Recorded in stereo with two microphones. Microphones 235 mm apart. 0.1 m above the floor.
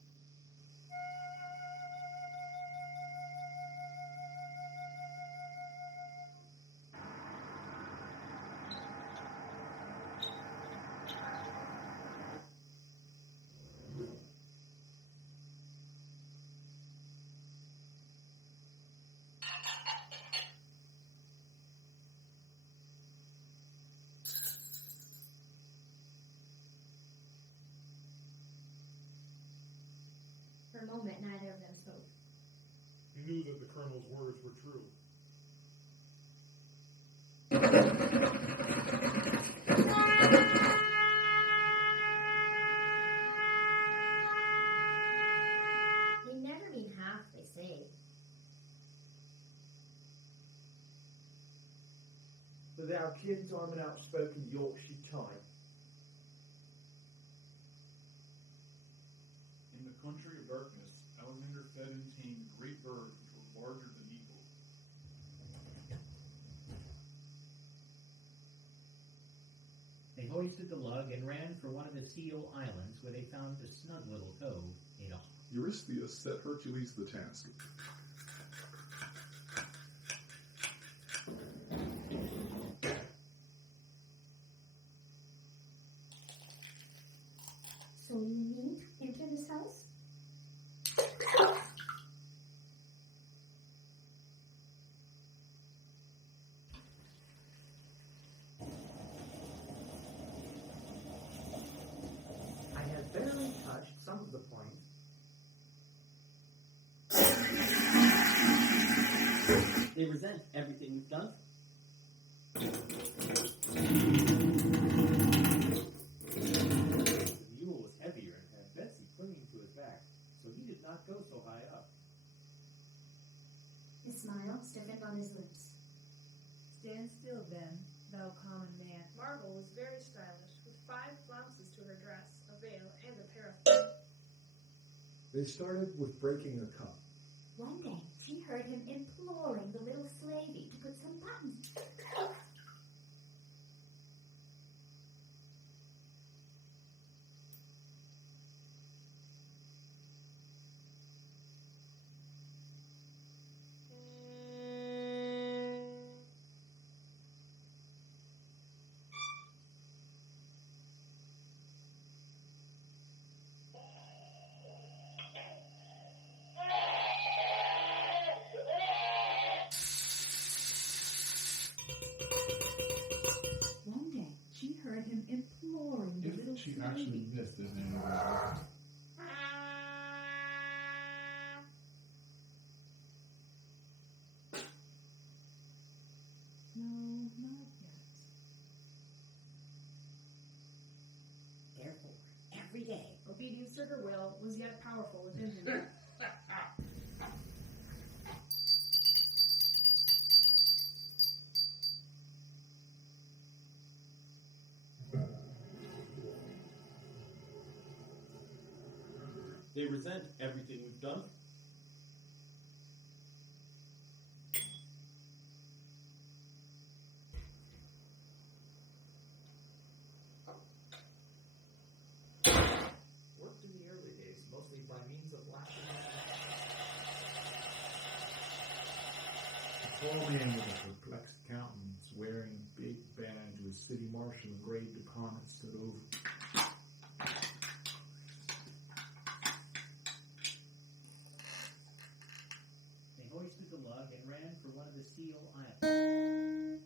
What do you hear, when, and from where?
0.9 s a flute: 25° left (ahead or behind), 1.7 m
6.9 s a doorbell: 30° left (ahead or behind), 1.8 m
13.5 s a whoosh: 25° right (ahead or behind), 1.7 m
19.4 s dishes clattering: 35° left (ahead or behind), 2 m
24.2 s a bell: 5° left (ahead or behind), 1.3 m
30.7 s a woman speaking: 5° right (ahead or behind), 1.6 m
33.1 s a man speaking: 35° right (ahead or behind), 1.3 m
37.5 s writing: 40° left (ahead or behind), 0.6 m
39.9 s a trumpet: 40° left (ahead or behind), 2 m
46.2 s a woman speaking: 15° right (ahead or behind), 1.6 m
52.8 s a man speaking: 35° right (ahead or behind), 1.6 m
59.7 s a man speaking: 30° right (ahead or behind), 1.7 m
65.0 s a cupboard door: 30° left (ahead or behind), 1.9 m
70.2 s a man speaking: 5° left (ahead or behind), 1.8 m
75.5 s a man speaking: 15° right (ahead or behind), 1.1 m
77.6 s scissors: centre (ahead or behind), 1.1 m
81.3 s running footsteps: 80° left, 0.5 m; by 82.7 s 25° left (ahead or behind), 1.2 m
82.8 s a gunshot: 20° left (ahead or behind), 1.3 m
86.1 s crushing: 20° left (ahead or behind), 0.6 m
88.0 s a woman speaking: 55° left (ahead or behind), 2.5 m
90.8 s a splash: 80° left, 0.7 m
96.7 s boiling: 30° left (ahead or behind), 2.5 m
98.6 s boiling: 30° left (ahead or behind), 2.5 m
102.8 s a man speaking: 10° right (ahead or behind), 1.2 m
107.1 s a toilet flushing: 15° left (ahead or behind), 0.8 m
110.0 s a man speaking: 30° right (ahead or behind), 1.6 m
112.5 s dripping: 10° left (ahead or behind), 2.0 m
117.4 s a man speaking: 35° left (ahead or behind), 1.6 m
124.0 s a woman speaking: 45° left (ahead or behind), 2 m
126.7 s a woman speaking: 20° right (ahead or behind), 1.5 m
129.1 s a woman speaking: centre (ahead or behind), 1.5 m
133.7 s a cowbell: 65° right (ahead or behind), 0.5 m
135.3 s a man speaking: 15° left (ahead or behind), 1.3 m
137.6 s a woman speaking: 10° left (ahead or behind), 1.6 m
141.6 s a splash: 30° left (ahead or behind), 2.5 m
147.5 s a ringtone: 25° right (ahead or behind), 1.7 m
153.9 s a violin: 25° left (ahead or behind), 2 m
159.1 s a violin: 50° right (ahead or behind), 1.1 m
163.7 s a baby crying: 25° left (ahead or behind), 1.7 m
169.7 s frying: 40° right (ahead or behind), 2 m
171.8 s tapping: 5° left (ahead or behind), 0.8 m
173.8 s a woman speaking: 5° right (ahead or behind), 2 m
176.2 s a man speaking: 30° right (ahead or behind), 1.4 m
177.6 s a cat meowing: 45° left (ahead or behind), 2.5 m
179.2 s a trumpet: 5° right (ahead or behind), 1.0 m
184.5 s a snare drum: 60° left (ahead or behind), 2 m
186.7 s a woman speaking: 50° left (ahead or behind), 2 m
191.8 s a woman speaking: 25° left (ahead or behind), 1.9 m
193.2 s a woman speaking: 45° right (ahead or behind), 2.0 m
195.3 s laughter: 20° left (ahead or behind), 1.3 m
196.8 s ticking: 45° right (ahead or behind), 0.8 m
198.5 s a bell: 45° left (ahead or behind), 1.7 m
205.0 s a toilet flushing: 10° right (ahead or behind), 1.6 m
209.8 s a man speaking: 30° left (ahead or behind), 1.3 m
214.5 s a bell: 35° left (ahead or behind), 0.8 m
217.3 s a door slam: 60° left (ahead or behind), 1.8 m
223.4 s a man speaking: 35° right (ahead or behind), 1.5 m
225.7 s sawing: 60° left (ahead or behind), 1.4 m
229.8 s a man speaking: 10° left (ahead or behind), 1.3 m
236.1 s crushing: 55° right (ahead or behind), 1.5 m
241.0 s a squeak: 15° left (ahead or behind), 0.6 m
243.2 s a man speaking: 15° left (ahead or behind), 1.1 m
245.8 s a guitar: 80° left, 0.7 m